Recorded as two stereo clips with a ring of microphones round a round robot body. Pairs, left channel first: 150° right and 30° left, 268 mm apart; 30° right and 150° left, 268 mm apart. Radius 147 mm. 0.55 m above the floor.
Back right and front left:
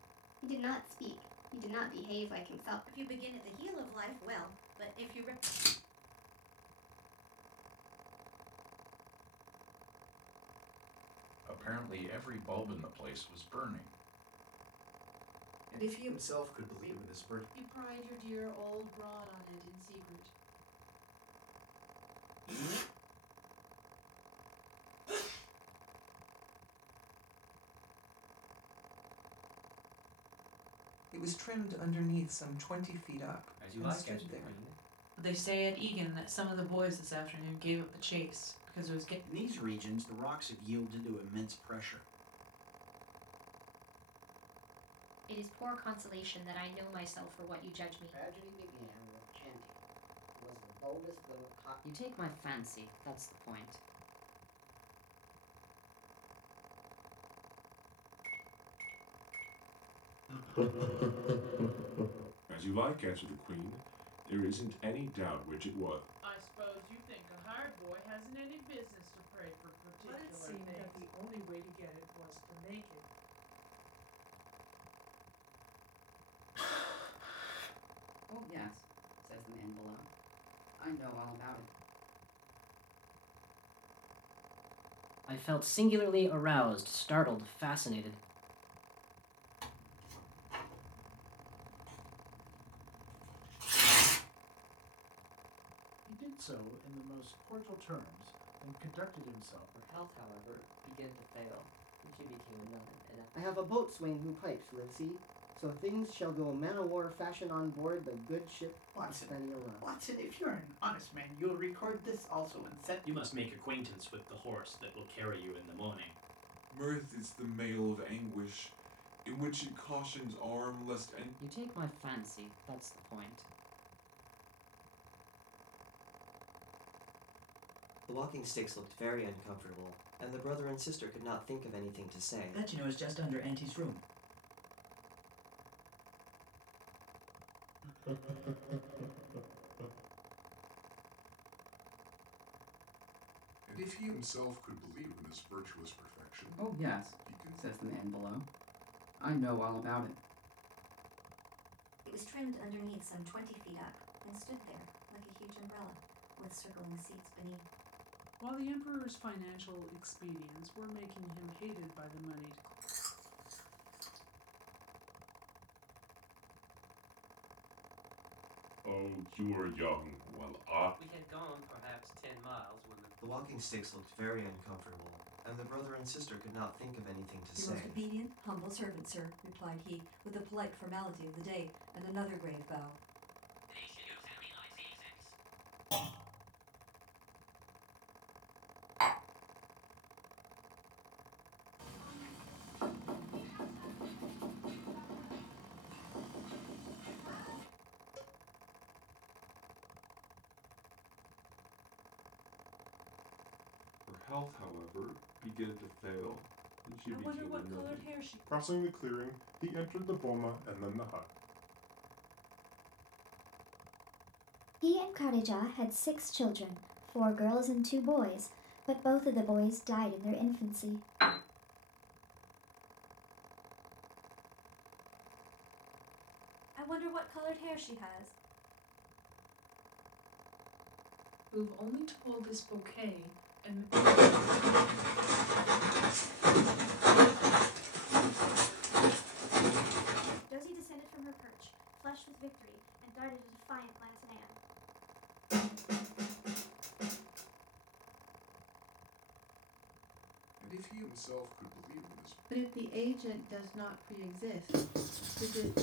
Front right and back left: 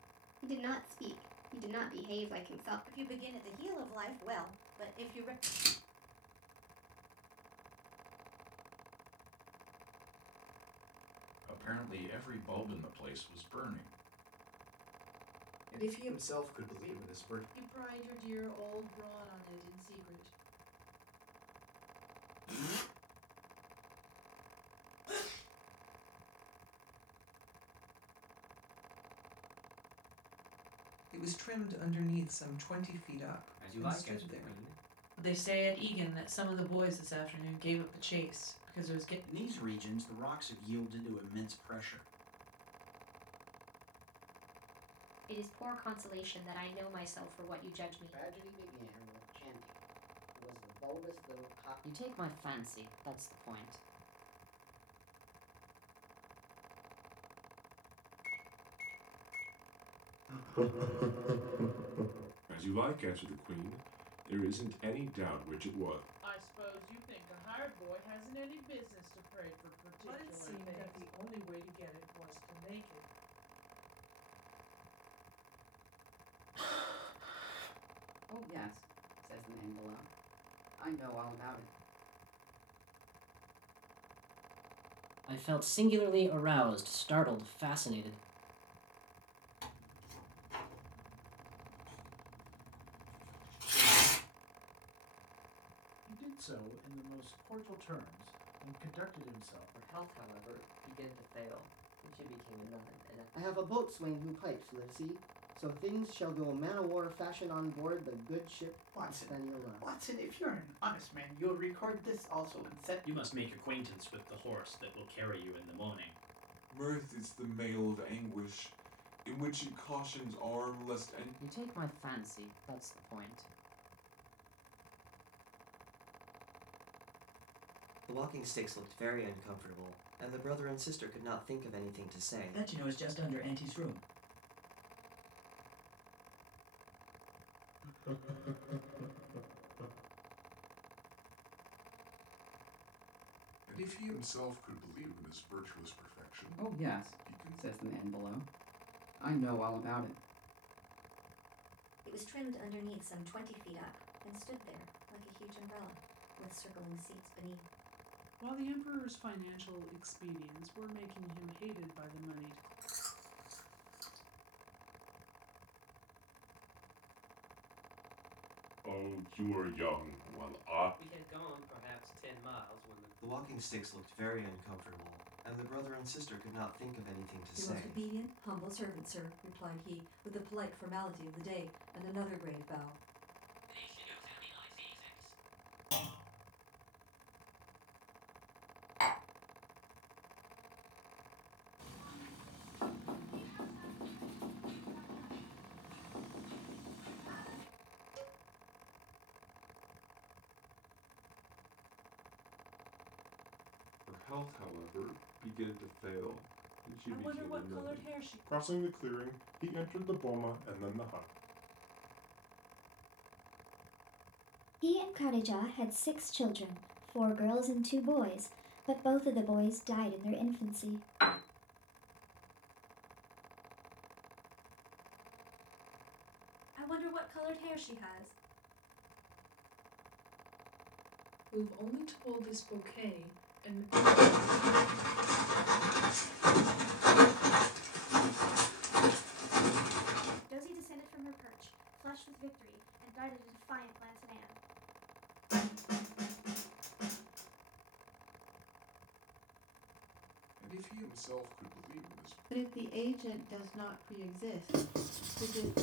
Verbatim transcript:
He did not speak. He did not behave like himself. If you begin at the heel of life, well, but if you... Rep- Apparently every bulb in the place was burning. And if he himself could believe in this bird... You pried your dear old brawn on it in secret. It was trimmed underneath some twenty feet up. As you like it, there. They say at Egan that some of the boys this afternoon gave up the chase because it was getting... In these regions, the rocks have yielded to immense pressure. It is poor consolation that I know myself for what you judge me. Tragedy began with Jenny. It was the boldest little cock... You take my fancy, that's the point. As you like, answered the Queen. There isn't any doubt which it was. I suppose you think a hired boy hasn't any business to pray for particular things. But it seemed that the only way to get it was to make it. Oh, yes, says the man below. I know all about it. I felt singularly aroused, startled, fascinated. He did so in the most cordial terms and conducted himself. Her health, however, began to fail, and she became irrelevant. I have a boatswain who pipes, Livesey. So things shall go man-o'-war fashion on board the good ship Watson. Watson, if you're an honest man, you'll record this also and set... You must make acquaintance with the horse that will carry you in the morning. Mirth is the mail of anguish, in which it cautions arm lest any... You take my fancy, that's the point. The walking sticks looked very uncomfortable, and the brother and sister could not think of anything to say. That, you know, is just under Auntie's room. And if he himself could believe in this virtuous perfection... Oh, yes, says the man below. I know all about it. It was trimmed underneath some twenty feet up, and stood there, like a huge umbrella, with circling seats beneath. While the Emperor's financial expedients were making him hated by the moneyed... Oh, you are young, while I... We had gone perhaps ten miles when the... The walking sticks looked very uncomfortable, and the brother and sister could not think of anything to say. The most obedient, humble servant, sir, replied he, with the polite formality of the day, and another grave bow. Health, however, began to fail, and she I wonder what colored hair she... Crossing the clearing, he entered the boma and then the hut. He and Khadija had six children, four girls and two boys, but both of the boys died in their infancy. I wonder what colored hair she has. Move only to hold this bouquet and... Josie descended from her perch, flushed with victory, and darted a defiant glance at Anne. And if he himself could believe in this... But if the agent does not pre-exist, is it...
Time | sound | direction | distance
0.4 | a woman speaking | 155° right | 1.0 m
2.9 | a woman speaking | 70° left | 1.0 m
5.4 | scissors | 135° left | 1.0 m
11.4 | a man speaking | 35° right | 1.5 m
15.7 | a man speaking | 25° left | 1.5 m
17.5 | a woman speaking | 25° left | 1.6 m
22.5 | a zipper | 40° right | 0.8 m
25.1 | a sneeze | 25° right | 1.7 m
31.1 | a woman speaking | 75° right | 1.0 m
33.6 | a man speaking | 15° left | 1.7 m
35.2 | a woman speaking | 10° left | 1.3 m
39.2 | a man speaking | 20° right | 1.6 m
45.3 | a woman speaking | 50° left | 1.1 m
48.1 | a man speaking | 25° left | 1.6 m
51.8 | a woman speaking | 155° right | 0.7 m
58.2 | a microwave | 10° right | 0.8 m
60.3 | laughter | 150° right | 0.6 m
62.5 | a man speaking | 175° left | 1.2 m
66.2 | a woman speaking | 40° left | 0.9 m
70.1 | a woman speaking | 30° left | 1.7 m
76.5 | breathing | 140° right | 0.8 m
78.3 | a man speaking | 145° right | 1.3 m
85.3 | a man speaking | 135° left | 0.6 m
89.6 | tearing paper | 20° left | 1.8 m
96.1 | a man speaking | 35° left | 1.8 m
99.7 | a man speaking | 70° left | 1.5 m
103.3 | a man speaking | 90° left | 0.8 m
109.0 | a man speaking | 100° right | 1.4 m
113.0 | a man speaking | 10° right | 1.4 m
116.7 | a man speaking | 40° left | 1.4 m
121.4 | a woman speaking | 30° left | 0.6 m
128.1 | a man speaking | 160° left | 0.7 m
132.5 | a man speaking | 40° left | 1.7 m
137.8 | laughter | 15° right | 0.9 m
143.7 | a man speaking | 20° right | 1.4 m
146.6 | a man speaking | 10° left | 1.1 m
152.1 | a woman speaking | 25° left | 1.3 m
158.4 | a woman speaking | 170° left | 0.7 m
162.8 | chewing | 80° left | 1.1 m
168.8 | a man speaking | 50° left | 1.3 m
171.0 | a man speaking | 25° left | 1.5 m
173.2 | a man speaking | 15° left | 1.6 m
177.6 | a woman speaking | 55° left | 1.2 m
183.7 | whispering | 170° right | 0.8 m
185.9 | a clunk | 75° right | 0.6 m
189.0 | tapping | 30° left | 1.6 m
191.8 | knocking | 40° left | 1.6 m
198.2 | a cowbell | 130° left | 0.7 m
204.1 | a man speaking | 150° right | 1.4 m
207.1 | a woman speaking | 55° left | 1.5 m
208.5 | a man speaking | 85° right | 0.8 m
214.8 | a woman speaking | 80° right | 0.7 m
221.2 | a piano | 15° right | 1.4 m
226.8 | a woman speaking | 70° right | 1.1 m
231.5 | a woman speaking | 30° left | 1.5 m
233.9 | writing | 15° right | 1.2 m
240.5 | a woman speaking | 170° right | 0.9 m
245.5 | a snare drum | 25° right | 1.5 m
250.6 | a man speaking | 160° right | 1.0 m
252.5 | a woman speaking | 15° left | 1.1 m
254.7 | writing | 90° left | 0.6 m